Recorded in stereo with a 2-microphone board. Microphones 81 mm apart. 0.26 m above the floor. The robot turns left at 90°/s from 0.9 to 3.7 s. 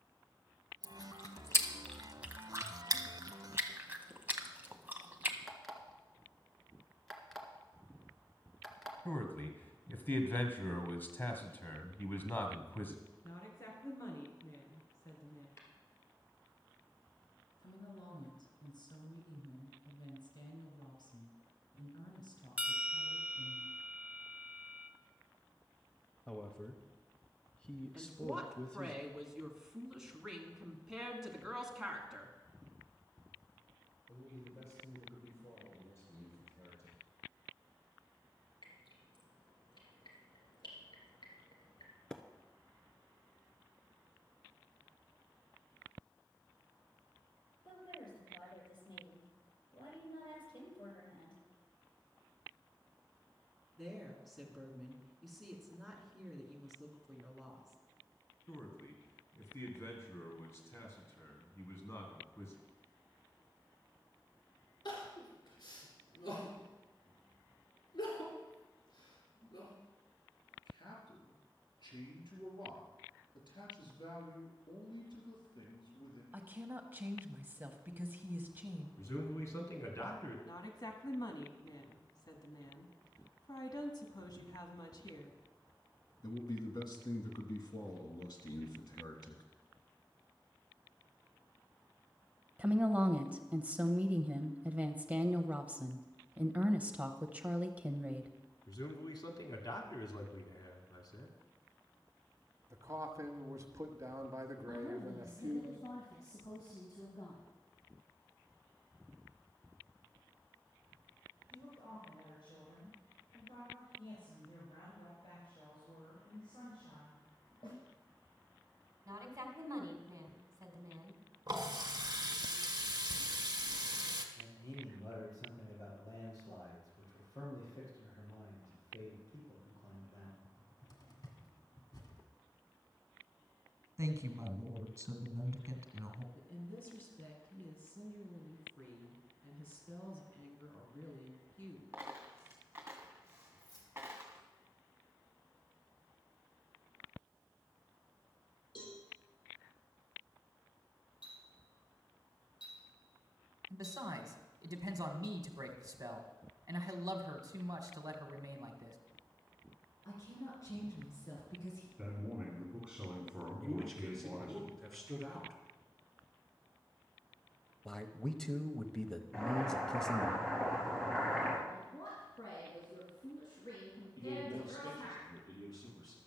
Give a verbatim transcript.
Historically, if the adventurer was taciturn, he was not inquisitive. Not exactly money, man, said the man. Coming along it, in so meeting him, advanced Daniel Robson, in earnest talk with Charlie King. However, he and spoke what, with pray, his... was your foolish ring compared to the girl's character? Only the best thing that could befall a wrestling for character. But where is the father of this maiden? Why do you not ask him for her hand? There, said Bergman. You see, it's not here that you must look for your loss. Assuredly, if the adventurer was taciturn, he was not inquisitive. No! No! No! Captain, chained to a rock attaches value only to the things within. I cannot change myself because he is chained. Presumably something a doctor... Not exactly money, then, said the man. For I don't suppose you have much here. It will be the best thing that could befall a lusty infant heretic. Coming along it, and so meeting him, advanced Daniel Robson, in earnest talk with Charlie Kinraid. Presumably something a doctor is likely to have, I said. The coffin was put down by the grave, and a few... The father is supposed to have gone. You look awful at her, children, and thought how handsome your brown black back shells were in the sunshine. Not exactly money, man, said the man. And Amy muttered something about landslides, which were firmly fixed in her mind to fade people who climbed down. Thank you, my lord, said the mendicant in a hole. In this respect, he is singularly free, and his spells of anger are really huge. Besides, it depends on me to break the spell, and I love her too much to let her remain like this. I cannot change myself because he... That morning, the book-selling firm in which case it wouldn't have stood out. Why, we two would be the means of pleasing them. What, pray, was your foolish ring compared to the girl's heart? The idiosyncrasy.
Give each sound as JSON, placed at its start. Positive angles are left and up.
{"t": 0.8, "sound": "chewing", "side_deg": 50, "distance_m": 1.0}
{"t": 5.5, "sound": "an alarm clock", "side_deg": 0, "distance_m": 1.6}
{"t": 9.1, "sound": "a man speaking", "side_deg": 25, "distance_m": 1.5}
{"t": 13.2, "sound": "a woman speaking", "side_deg": 40, "distance_m": 3.5}
{"t": 15.6, "sound": "tapping", "side_deg": 35, "distance_m": 2.5}
{"t": 17.6, "sound": "a woman speaking", "side_deg": 65, "distance_m": 3.5}
{"t": 22.6, "sound": "a bell", "side_deg": -20, "distance_m": 0.7}
{"t": 26.3, "sound": "a man speaking", "side_deg": 15, "distance_m": 0.9}
{"t": 27.9, "sound": "a woman speaking", "side_deg": -5, "distance_m": 2.0}
{"t": 34.1, "sound": "a man speaking", "side_deg": 35, "distance_m": 6.5}
{"t": 38.6, "sound": "dripping", "side_deg": 70, "distance_m": 2.5}
{"t": 42.1, "sound": "a splash", "side_deg": 10, "distance_m": 0.9}
{"t": 47.6, "sound": "a woman speaking", "side_deg": 80, "distance_m": 5.5}
{"t": 53.8, "sound": "a woman speaking", "side_deg": 0, "distance_m": 3.0}
{"t": 58.5, "sound": "a man speaking", "side_deg": 35, "distance_m": 3.0}
{"t": 64.8, "sound": "crying", "side_deg": 70, "distance_m": 4.0}
{"t": 70.7, "sound": "a man speaking", "side_deg": 70, "distance_m": 4.0}
{"t": 76.3, "sound": "a woman speaking", "side_deg": -25, "distance_m": 1.4}
{"t": 79.0, "sound": "a man speaking", "side_deg": 35, "distance_m": 2.5}
{"t": 80.5, "sound": "a woman speaking", "side_deg": 55, "distance_m": 1.9}
{"t": 86.2, "sound": "a man speaking", "side_deg": 60, "distance_m": 2.5}
{"t": 92.6, "sound": "a woman speaking", "side_deg": -20, "distance_m": 0.9}
{"t": 98.7, "sound": "a man speaking", "side_deg": 55, "distance_m": 2.0}
{"t": 102.7, "sound": "a man speaking", "side_deg": -40, "distance_m": 1.3}
{"t": 104.7, "sound": "a woman speaking", "side_deg": 50, "distance_m": 2.5}
{"t": 111.5, "sound": "a woman speaking", "side_deg": 70, "distance_m": 4.5}
{"t": 117.6, "sound": "a snare drum", "side_deg": 85, "distance_m": 8.0}
{"t": 119.0, "sound": "a woman speaking", "side_deg": -35, "distance_m": 1.7}
{"t": 121.5, "sound": "a running tap", "side_deg": -55, "distance_m": 1.4}
{"t": 124.3, "sound": "a man speaking", "side_deg": 50, "distance_m": 6.0}
{"t": 130.4, "sound": "a cupboard door", "side_deg": 55, "distance_m": 1.9}
{"t": 134.0, "sound": "a woman speaking", "side_deg": -40, "distance_m": 1.8}
{"t": 136.3, "sound": "a woman speaking", "side_deg": 25, "distance_m": 3.0}
{"t": 141.9, "sound": "a dropped coin", "side_deg": -25, "distance_m": 2.5}
{"t": 143.6, "sound": "keys jangling", "side_deg": 55, "distance_m": 5.0}
{"t": 148.8, "sound": "a cowbell", "side_deg": 75, "distance_m": 4.5}
{"t": 151.2, "sound": "a clink", "side_deg": 70, "distance_m": 4.5}
{"t": 153.7, "sound": "a man speaking", "side_deg": -50, "distance_m": 1.4}
{"t": 160.1, "sound": "a woman speaking", "side_deg": 40, "distance_m": 4.0}
{"t": 162.0, "sound": "a man speaking", "side_deg": -15, "distance_m": 2.5}
{"t": 163.6, "sound": "a man speaking", "side_deg": 0, "distance_m": 3.5}
{"t": 167.8, "sound": "a man speaking", "side_deg": 5, "distance_m": 0.9}
{"t": 169.3, "sound": "boiling", "side_deg": 10, "distance_m": 4.5}
{"t": 171.7, "sound": "a woman speaking", "side_deg": 65, "distance_m": 3.0}
{"t": 174.2, "sound": "a man speaking", "side_deg": 60, "distance_m": 5.5}